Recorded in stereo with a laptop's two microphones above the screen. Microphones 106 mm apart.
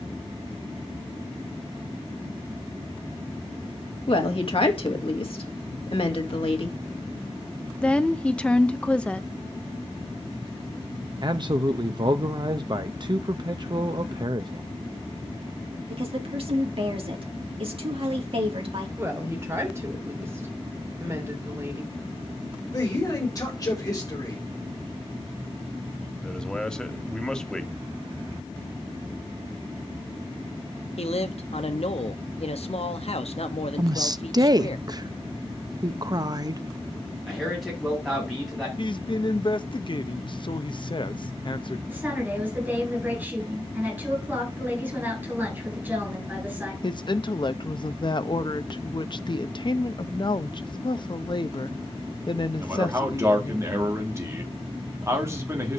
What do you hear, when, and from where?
4.1 s a woman speaking: 60° left (ahead or behind), 2 m
7.8 s a woman speaking: 10° left (ahead or behind), 0.6 m
11.2 s a man speaking: 45° right (ahead or behind), 0.7 m
15.9 s a woman speaking: 60° right (ahead or behind), 2 m
19.0 s a woman speaking: 25° right (ahead or behind), 3 m
22.7 s a man speaking: 35° left (ahead or behind), 4 m
26.2 s a man speaking: 5° left (ahead or behind), 1.5 m
31.0 s a man speaking: 70° left (ahead or behind), 1.2 m
33.8 s a woman speaking: 40° right (ahead or behind), 0.6 m
37.3 s a man speaking: centre (ahead or behind), 6.5 m
38.8 s a man speaking: 50° left (ahead or behind), 0.8 m
41.9 s a woman speaking: 15° right (ahead or behind), 7.5 m
46.8 s a woman speaking: 45° left (ahead or behind), 0.7 m
52.6 s a man speaking: 25° right (ahead or behind), 2.0 m